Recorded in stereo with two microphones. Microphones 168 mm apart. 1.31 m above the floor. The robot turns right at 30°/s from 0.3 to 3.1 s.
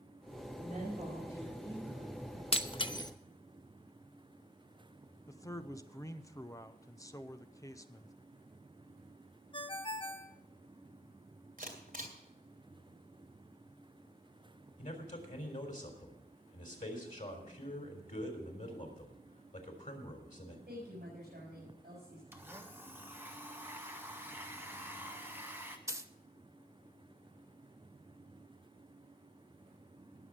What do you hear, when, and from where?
0.6 s a woman speaking: 60° right, 3.5 m; by 2.3 s 5° right, 3.5 m
2.5 s breaking glass: 35° left (ahead or behind), 0.7 m; by 3.1 s 20° left (ahead or behind), 0.7 m
5.3 s a man speaking: 20° left (ahead or behind), 0.8 m
9.5 s a ringtone: 30° left (ahead or behind), 1.0 m
11.6 s a camera shutter: 55° right (ahead or behind), 2.5 m
14.8 s a man speaking: 50° left (ahead or behind), 3.5 m
20.7 s a woman speaking: 60° right (ahead or behind), 6 m
22.3 s a blender: 10° right (ahead or behind), 1.3 m
25.9 s a dropped coin: 15° right (ahead or behind), 0.6 m